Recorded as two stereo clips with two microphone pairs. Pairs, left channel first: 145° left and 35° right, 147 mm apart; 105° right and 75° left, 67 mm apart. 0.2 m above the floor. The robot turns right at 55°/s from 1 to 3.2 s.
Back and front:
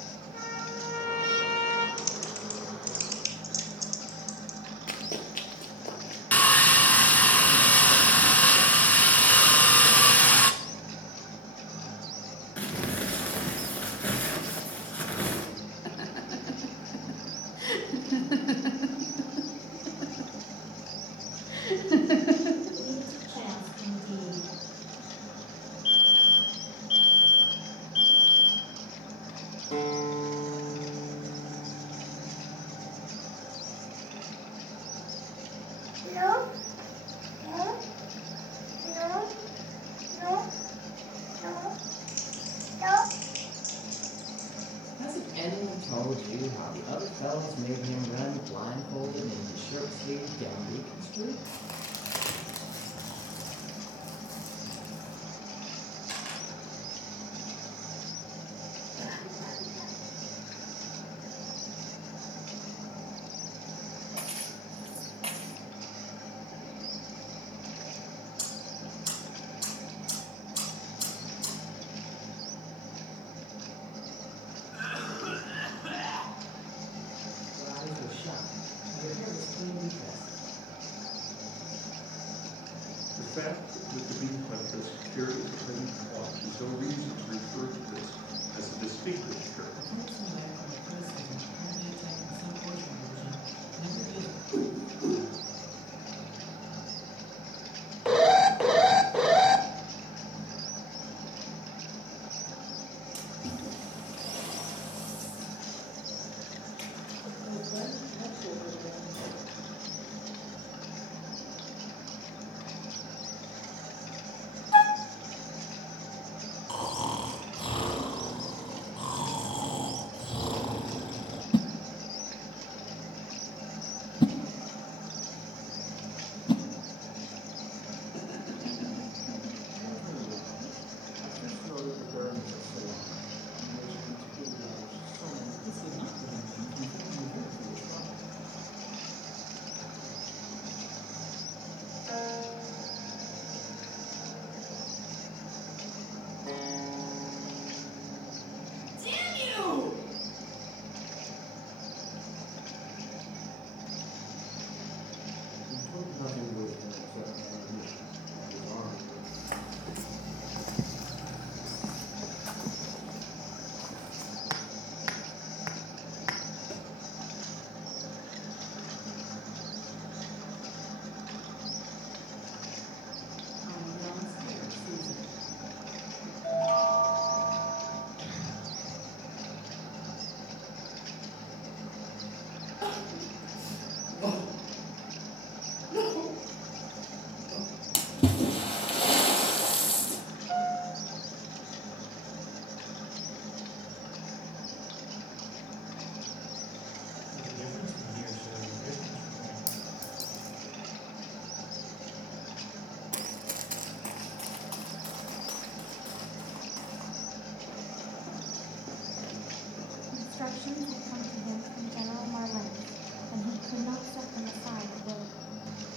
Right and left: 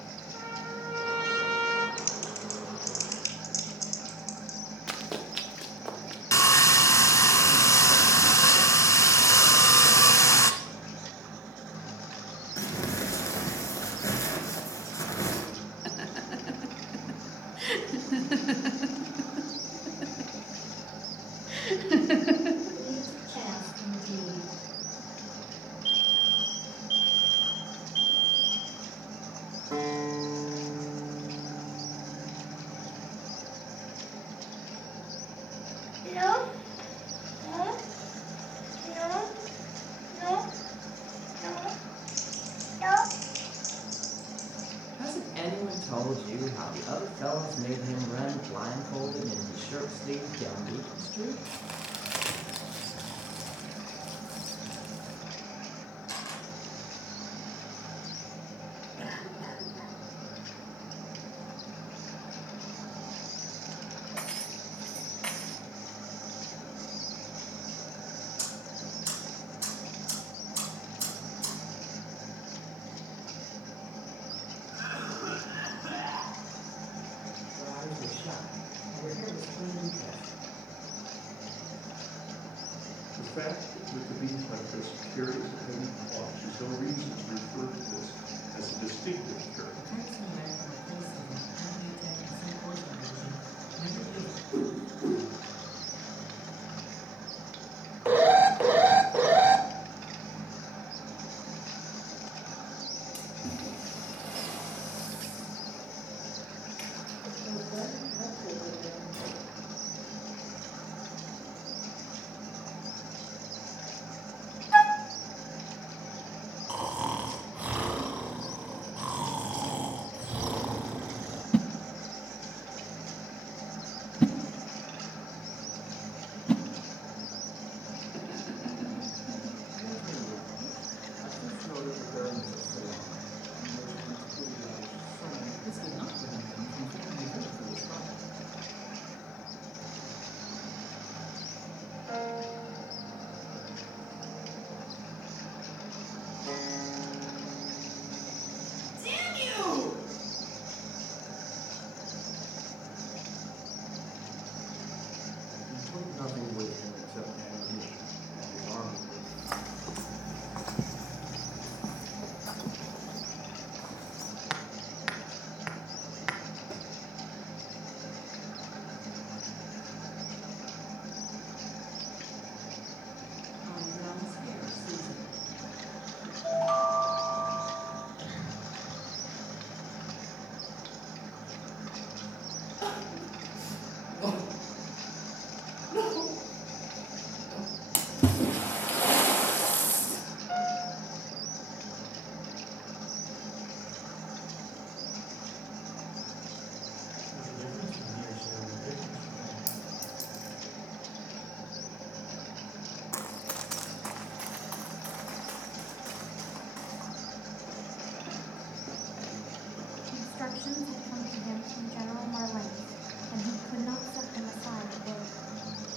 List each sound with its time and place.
0.3 s a trumpet: 75° left, 5.5 m; by 1.9 s 120° left, 5.5 m
2.0 s typing on a keyboard: 160° right, 1.5 m; by 4.6 s 95° right, 1.5 m
4.9 s running footsteps: 165° left, 1.4 m
6.3 s sawing: 135° right, 0.8 m
12.6 s crumpling: 135° right, 1.8 m
15.8 s laughter: 160° left, 1.3 m
22.8 s a woman speaking: 35° left, 6 m
25.9 s a fire alarm: 45° left, 6.5 m
29.7 s a guitar: 105° left, 1.9 m
36.0 s a child speaking: 40° right, 0.5 m
42.1 s typing on a keyboard: 40° left, 3.5 m
45.0 s a woman speaking: 175° left, 1.7 m
51.5 s a crack: 140° left, 1.7 m
56.1 s a camera shutter: 130° right, 4 m
59.0 s a cough: 60° right, 1.2 m
64.2 s keys jangling: 30° right, 0.9 m
68.4 s ticking: 25° left, 6 m
74.7 s a cough: 55° left, 2 m
77.6 s a man speaking: 20° left, 5 m
83.2 s a man speaking: 145° right, 3.5 m
89.8 s a man speaking: 65° right, 2 m
94.5 s a whoosh: 70° left, 2 m
98.0 s an alarm: 50° left, 1.1 m
103.2 s a splash: 165° right, 4.5 m
107.4 s a woman speaking: 165° right, 5 m
109.1 s a gunshot: 30° left, 5 m
114.7 s a flute: 175° right, 0.5 m
116.7 s snoring: 130° left, 1.5 m
121.5 s a whoosh: 175° right, 0.6 m
128.1 s laughter: straight behind, 1.9 m
129.7 s a man speaking: 80° right, 1.5 m
135.6 s a man speaking: 160° left, 2.5 m
142.1 s a piano: 50° left, 3.5 m
146.5 s a guitar: 150° right, 4.5 m
149.0 s a shout: 25° left, 6 m
155.7 s a man speaking: 165° left, 2.5 m
159.2 s footsteps: 5° right, 1.4 m; by 164.4 s 135° right, 2.5 m
164.5 s hammering: 10° left, 1.0 m
166.7 s a thud: 55° left, 5 m
173.7 s a woman speaking: 90° left, 2.5 m
176.4 s a chime: 170° left, 1.0 m
178.2 s whispering: 60° left, 6 m
182.8 s crying: 140° right, 3.5 m
187.9 s a splash: 165° right, 1.5 m
190.5 s a piano: 165° right, 4 m
197.3 s a man speaking: 60° left, 5 m
199.7 s a clink: 95° right, 1.6 m
203.1 s running footsteps: 60° right, 0.6 m; by 210.0 s 30° left, 5 m
210.1 s a woman speaking: 70° right, 1.3 m